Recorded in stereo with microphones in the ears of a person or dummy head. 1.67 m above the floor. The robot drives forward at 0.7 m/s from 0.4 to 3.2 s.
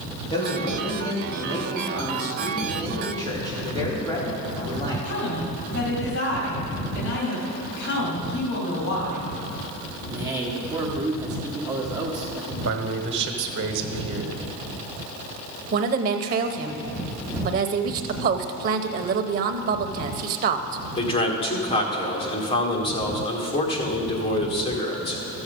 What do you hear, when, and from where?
0.3 s a man speaking: 30° left (ahead or behind), 3 m; by 5.0 s 20° left (ahead or behind), 5 m
5.0 s a woman speaking: 70° left (ahead or behind), 3 m
10.1 s a man speaking: 15° right (ahead or behind), 1.8 m
12.7 s a man speaking: 65° right (ahead or behind), 1.2 m
15.7 s a woman speaking: 50° right (ahead or behind), 0.7 m
21.0 s a man speaking: 35° left (ahead or behind), 1.6 m